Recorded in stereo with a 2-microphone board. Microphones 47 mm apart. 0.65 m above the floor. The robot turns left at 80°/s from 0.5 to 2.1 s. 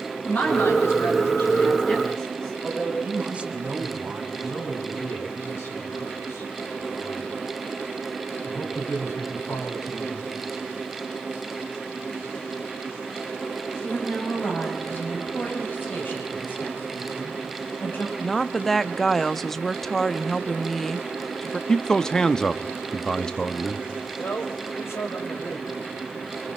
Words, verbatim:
My mind is relative to transnepsis. Although you must know why. No one really is. I hope the giver can follow today. You have now arrived at an important station for this. Not that that Giles has worked hard in helping me. Keep those hands up, advised Bogdan. No, it's all on the ring.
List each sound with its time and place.
0.2 s a woman speaking: 140° left, 8 m; by 2.9 s 10° left, 8 m
3.0 s a man speaking: 25° right (ahead or behind), 3 m
4.3 s a man speaking: 70° left (ahead or behind), 6.5 m
8.4 s a man speaking: 75° left (ahead or behind), 4.5 m
13.8 s a woman speaking: 45° left (ahead or behind), 5 m
18.2 s a woman speaking: 5° left (ahead or behind), 0.6 m
21.7 s a man speaking: 15° left (ahead or behind), 0.7 m
24.2 s a man speaking: 70° left (ahead or behind), 3 m